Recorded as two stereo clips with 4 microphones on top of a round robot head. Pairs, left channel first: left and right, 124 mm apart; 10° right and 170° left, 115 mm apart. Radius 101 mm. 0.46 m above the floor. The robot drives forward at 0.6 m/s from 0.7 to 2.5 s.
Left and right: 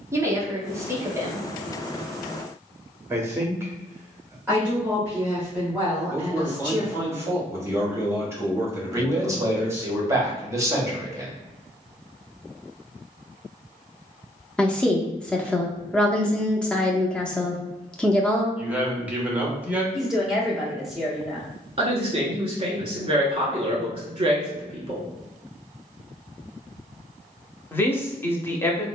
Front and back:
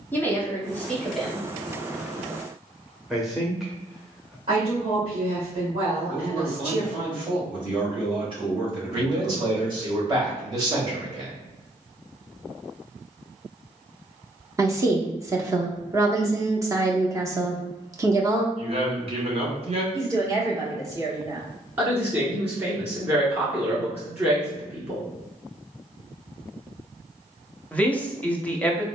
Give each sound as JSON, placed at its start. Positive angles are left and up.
{"t": 0.1, "sound": "a woman speaking", "azimuth_deg": -60, "distance_m": 1.0}
{"t": 3.1, "sound": "a man speaking", "azimuth_deg": -105, "distance_m": 0.7}
{"t": 4.5, "sound": "a woman speaking", "azimuth_deg": -160, "distance_m": 1.8}
{"t": 6.1, "sound": "a man speaking", "azimuth_deg": -155, "distance_m": 1.6}
{"t": 8.9, "sound": "a man speaking", "azimuth_deg": -150, "distance_m": 1.3}
{"t": 14.6, "sound": "a woman speaking", "azimuth_deg": 160, "distance_m": 0.7}
{"t": 18.6, "sound": "a man speaking", "azimuth_deg": -165, "distance_m": 1.3}
{"t": 19.9, "sound": "a woman speaking", "azimuth_deg": -175, "distance_m": 1.3}
{"t": 21.8, "sound": "a woman speaking", "azimuth_deg": -130, "distance_m": 1.4}
{"t": 27.7, "sound": "a woman speaking", "azimuth_deg": 45, "distance_m": 0.7}